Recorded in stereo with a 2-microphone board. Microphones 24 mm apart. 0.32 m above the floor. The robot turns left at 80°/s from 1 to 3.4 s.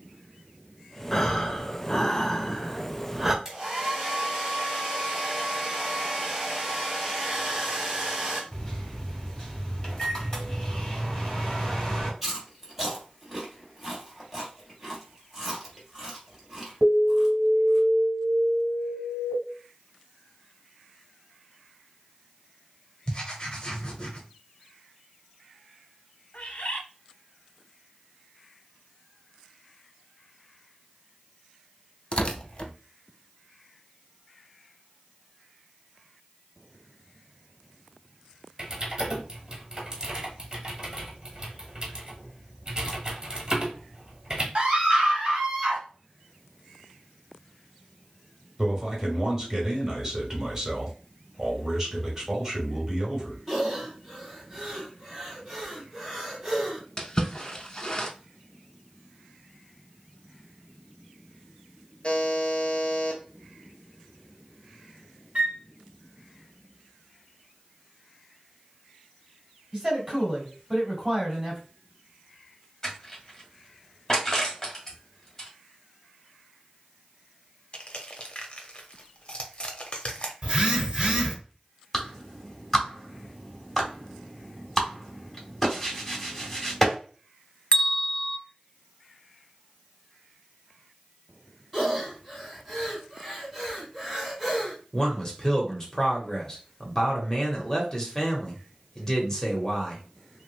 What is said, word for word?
So if I can once get in, I said to myself, all risk of expulsion will be over. He said it coolly, but it required an effort. One was Pilgrim's Progress, about a man that left his family. It didn't say why.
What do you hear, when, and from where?
1.1 s breathing: 10° left (ahead or behind), 0.5 m; by 3.4 s 10° right (ahead or behind), 0.5 m
3.5 s a hair dryer: 20° right (ahead or behind), 1.4 m
8.5 s a microwave: 20° left (ahead or behind), 1.6 m
12.2 s chewing: 10° right (ahead or behind), 1.4 m
16.8 s an alarm: 15° left (ahead or behind), 1.9 m
23.1 s writing: 35° left (ahead or behind), 0.9 m
26.3 s a bird: 55° left (ahead or behind), 0.7 m
32.1 s tearing paper: 40° left (ahead or behind), 0.5 m
38.6 s typing on a keyboard: 30° right (ahead or behind), 1.4 m
44.5 s a scream: 40° right (ahead or behind), 1.4 m
48.6 s a man speaking: 20° right (ahead or behind), 1.6 m
53.5 s breathing: 10° right (ahead or behind), 1.5 m
57.0 s a splash: 25° left (ahead or behind), 0.7 m
62.0 s a buzzer: 40° left (ahead or behind), 0.9 m
65.3 s a flute: 45° right (ahead or behind), 0.7 m
69.7 s a man speaking: 10° right (ahead or behind), 1.8 m
72.8 s crushing: 20° left (ahead or behind), 1.5 m
77.7 s crushing: 45° left (ahead or behind), 0.7 m
80.4 s a phone buzzing: 35° right (ahead or behind), 1.2 m
81.9 s a clap: 5° left (ahead or behind), 1.4 m
87.7 s a bell: 40° left (ahead or behind), 1.1 m
91.7 s breathing: centre (ahead or behind), 1.4 m
94.9 s a man speaking: 20° left (ahead or behind), 0.9 m